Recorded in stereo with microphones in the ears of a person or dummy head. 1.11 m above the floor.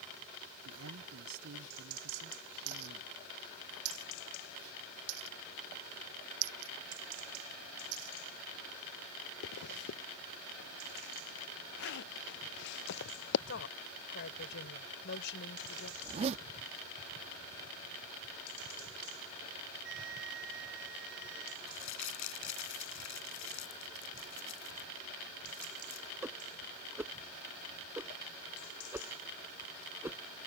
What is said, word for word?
The end can still beneficent to me. Stop, cried Virginia, motioning to the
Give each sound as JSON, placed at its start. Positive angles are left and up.
{"t": 0.7, "sound": "a man speaking", "side_deg": -70}
{"t": 2.7, "sound": "a dropped coin", "side_deg": -85}
{"t": 9.4, "sound": "a zipper", "side_deg": 65}
{"t": 13.5, "sound": "a woman speaking", "side_deg": 65}
{"t": 16.0, "sound": "a zipper", "side_deg": -35}
{"t": 19.8, "sound": "a flute", "side_deg": -70}
{"t": 21.7, "sound": "crumpling", "side_deg": 70}
{"t": 26.2, "sound": "a whoosh", "side_deg": -10}